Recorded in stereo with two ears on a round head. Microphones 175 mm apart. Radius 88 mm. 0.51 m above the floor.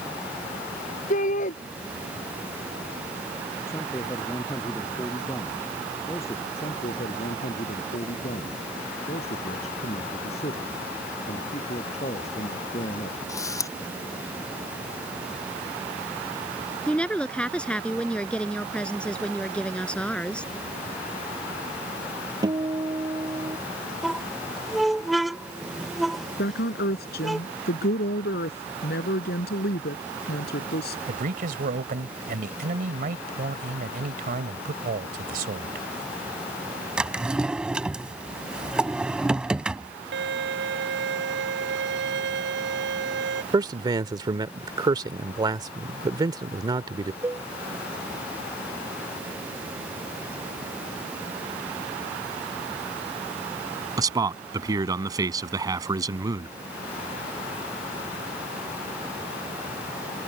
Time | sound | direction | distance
1.1 | a shout | 40° left (ahead or behind) | ?
3.7 | a man speaking | 15° left (ahead or behind) | ?
6.5 | a man speaking | 35° left (ahead or behind) | ?
13.3 | a camera shutter | 15° left (ahead or behind) | ?
16.9 | a woman speaking | 5° left (ahead or behind) | ?
22.4 | a guitar | 20° right (ahead or behind) | ?
24.0 | a squeak | centre (ahead or behind) | ?
26.4 | a woman speaking | 50° left (ahead or behind) | ?
31.1 | a man speaking | 45° right (ahead or behind) | ?
37.0 | a drawer | 5° right (ahead or behind) | ?
40.1 | a violin | 65° right (ahead or behind) | ?
43.5 | a man speaking | 20° right (ahead or behind) | ?
47.2 | a cowbell | 10° right (ahead or behind) | ?
54.0 | a man speaking | 20° right (ahead or behind) | ?